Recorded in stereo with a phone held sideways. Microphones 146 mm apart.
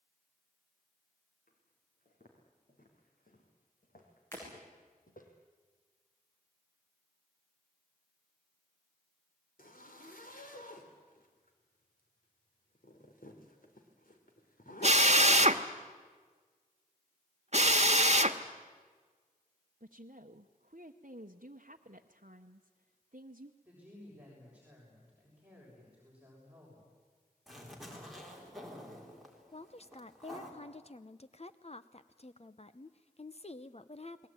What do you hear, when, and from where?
1.5 s footsteps: 80° left, 5.5 m; by 5.3 s 70° left (ahead or behind), 3.5 m
4.3 s breaking glass: 20° left (ahead or behind), 7.5 m
9.6 s a zipper: 75° left (ahead or behind), 3 m
14.8 s a drill: 50° right (ahead or behind), 1.2 m
19.8 s a woman speaking: 60° right (ahead or behind), 0.9 m
23.6 s a woman speaking: 10° right (ahead or behind), 6.5 m
27.5 s a zipper: centre (ahead or behind), 4 m
29.5 s a woman speaking: 45° left (ahead or behind), 0.8 m